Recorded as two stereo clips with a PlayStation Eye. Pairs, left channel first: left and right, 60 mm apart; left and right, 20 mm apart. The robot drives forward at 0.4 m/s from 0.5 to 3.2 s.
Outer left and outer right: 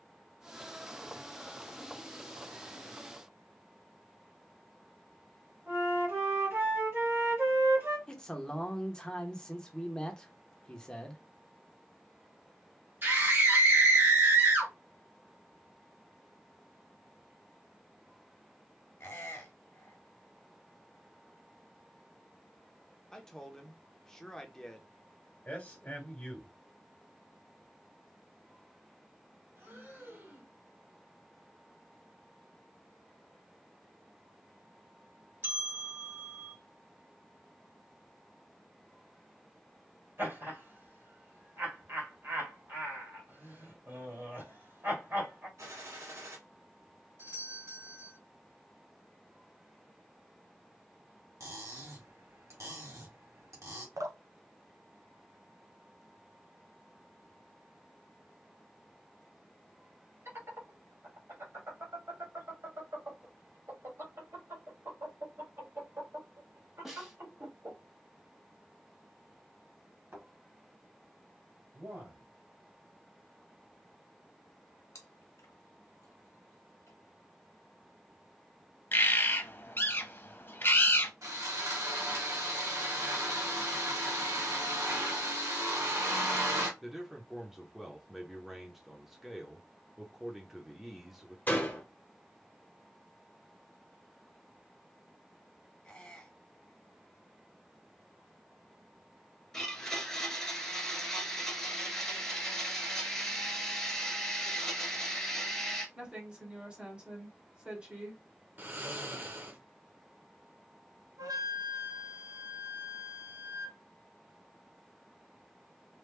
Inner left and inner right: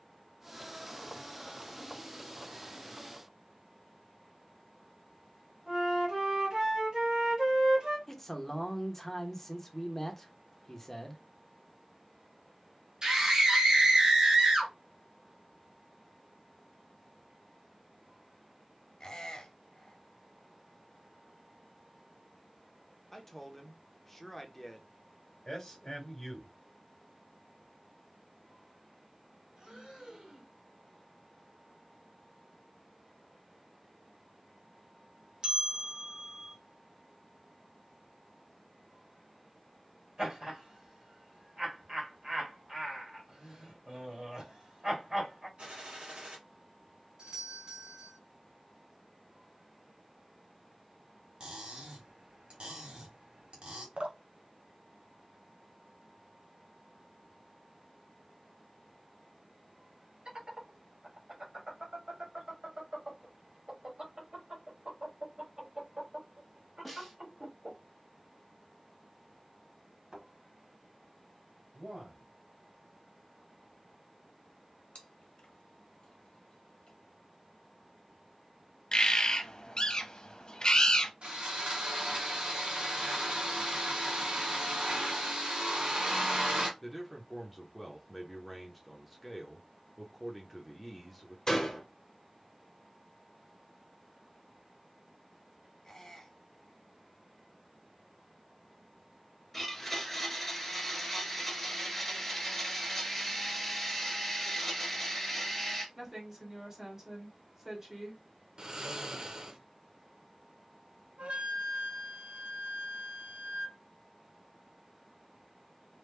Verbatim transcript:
It's a long time since we met, he said. I told him. Sure I did. S M U. One. The different forms of wealth may be arranged on a scale according to the ease with Nothing, Senora Sampson, said she.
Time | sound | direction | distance
5.7 | a flute | 45° right (ahead or behind) | 2 m
8.1 | a man speaking | 10° left (ahead or behind) | 0.8 m
13.0 | a scream | 40° right (ahead or behind) | 1.3 m
19.0 | a squeak | 45° left (ahead or behind) | 1.2 m
23.1 | a man speaking | 5° left (ahead or behind) | 0.7 m
25.4 | a man speaking | 20° left (ahead or behind) | 1.8 m
29.6 | breathing | 50° right (ahead or behind) | 2.5 m
35.4 | a bell | 45° right (ahead or behind) | 1.0 m
40.2 | laughter | 45° right (ahead or behind) | 2.5 m
45.6 | a gunshot | 60° right (ahead or behind) | 1.7 m
47.2 | a doorbell | 45° right (ahead or behind) | 2.5 m
51.4 | cutlery clinking | 60° right (ahead or behind) | 1.7 m
54.0 | dripping | 65° right (ahead or behind) | 0.6 m
60.2 | laughter | 50° right (ahead or behind) | 2 m
66.8 | a snare drum | 5° right (ahead or behind) | 1.3 m
70.1 | a thud | 45° right (ahead or behind) | 2 m
71.7 | a man speaking | 50° right (ahead or behind) | 2.5 m
75.0 | chewing | 55° left (ahead or behind) | 1.1 m
78.9 | a bird | 35° left (ahead or behind) | 0.6 m
81.2 | sawing | 65° right (ahead or behind) | 1.6 m
86.8 | a man speaking | 5° right (ahead or behind) | 0.8 m
91.5 | a door slam | 30° left (ahead or behind) | 1.4 m
95.8 | a squeak | 15° left (ahead or behind) | 1.3 m
99.5 | a blender | 10° left (ahead or behind) | 1.2 m
106.0 | a woman speaking | 15° right (ahead or behind) | 1.8 m
108.6 | snoring | 35° right (ahead or behind) | 0.7 m
111.2 | a flute | 75° right (ahead or behind) | 0.8 m